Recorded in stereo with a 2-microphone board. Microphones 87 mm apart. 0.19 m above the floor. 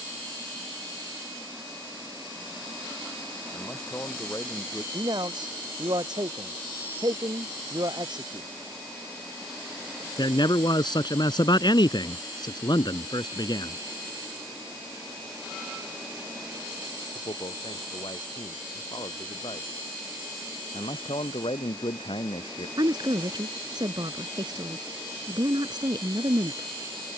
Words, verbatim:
I must know him to write and good. Enounce, you are taken. Taken, you are executed. There never was such a mess about anything since London first began. Bobo thanks the wise king and followed his advice. I must tell him to write in good time, monsieur. I must go, Richard, said Barbara hastily. I dare not stay another minute.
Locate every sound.
3.5 s a man speaking: 30° left (ahead or behind)
4.9 s a man speaking: 55° right (ahead or behind)
10.2 s a man speaking: 55° left (ahead or behind)
17.1 s a man speaking: 70° left (ahead or behind)
20.7 s a man speaking: 85° left
22.8 s a woman speaking: 55° right (ahead or behind)